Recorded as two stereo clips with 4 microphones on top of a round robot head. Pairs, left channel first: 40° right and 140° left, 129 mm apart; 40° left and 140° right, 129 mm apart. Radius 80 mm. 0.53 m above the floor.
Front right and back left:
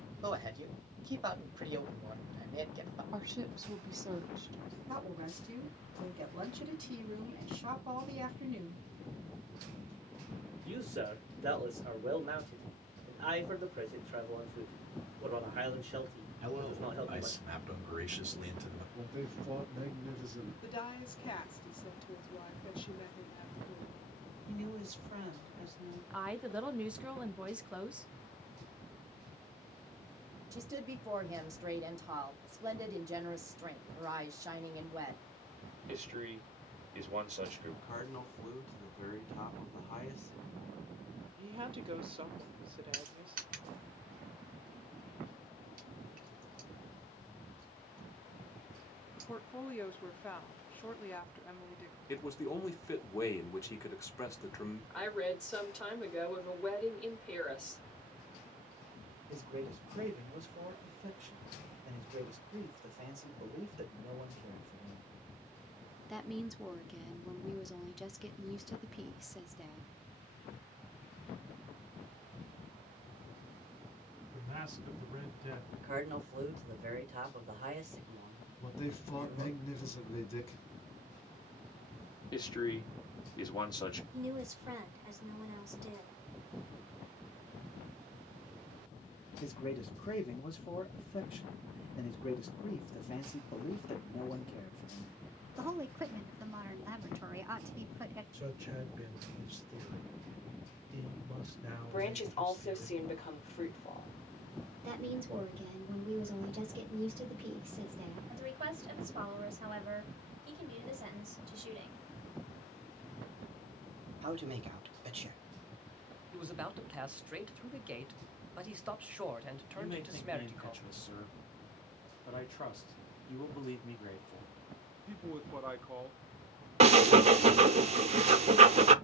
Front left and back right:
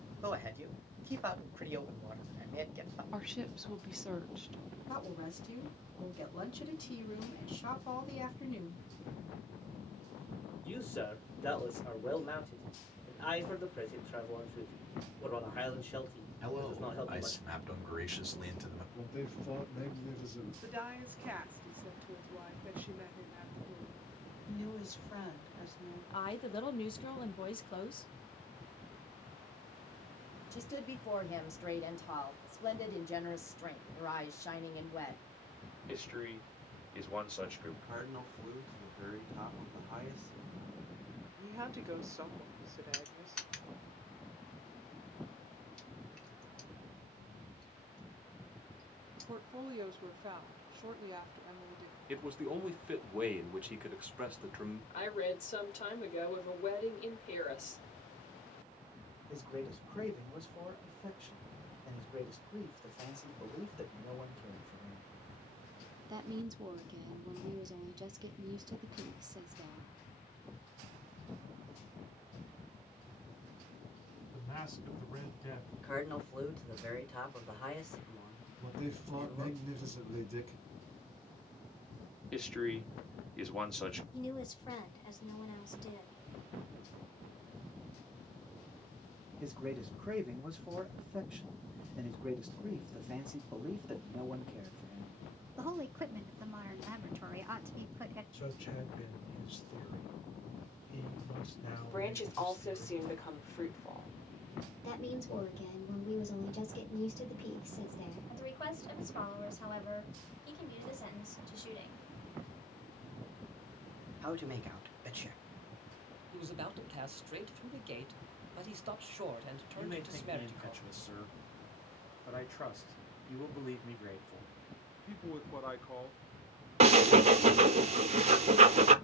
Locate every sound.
0.2 s a man speaking: 160° left, 1.3 m
3.1 s a woman speaking: 135° left, 0.8 m
4.9 s a woman speaking: 90° left, 2.5 m
10.6 s a man speaking: 105° left, 2 m
16.4 s a man speaking: 130° left, 2.5 m
18.9 s a man speaking: 95° left, 1.1 m
20.6 s a woman speaking: 70° right, 0.9 m
24.5 s a woman speaking: 105° left, 2.5 m
26.1 s a woman speaking: 65° left, 0.8 m
30.5 s a woman speaking: 90° left, 1.0 m
35.9 s a man speaking: 120° left, 2 m
37.8 s a man speaking: 65° right, 1.6 m
41.4 s a woman speaking: 160° left, 0.9 m
42.9 s crushing: 120° left, 1.8 m
49.2 s a woman speaking: 105° right, 0.7 m
52.1 s a man speaking: 75° right, 1.3 m
54.9 s a woman speaking: 55° left, 1.3 m
59.3 s a man speaking: 125° left, 2.0 m
66.1 s a woman speaking: 125° right, 0.7 m
74.3 s a man speaking: 100° left, 2.5 m
75.8 s a man speaking: 120° left, 2.5 m
78.6 s a man speaking: 85° right, 1.7 m
82.3 s a man speaking: 45° right, 1.4 m
84.1 s a woman speaking: 80° left, 1.8 m
89.4 s a man speaking: 60° right, 0.9 m
95.6 s a woman speaking: straight behind, 0.7 m
98.3 s a man speaking: 85° left, 1.7 m
101.9 s a woman speaking: 25° right, 1.7 m
104.8 s a woman speaking: 95° left, 2 m
108.3 s a woman speaking: 95° left, 2.5 m
114.2 s a man speaking: 150° left, 1.2 m
116.3 s a man speaking: 140° right, 0.9 m
119.8 s a man speaking: 20° right, 1.4 m
125.0 s a man speaking: 85° left, 0.7 m
126.8 s breathing: straight behind, 0.6 m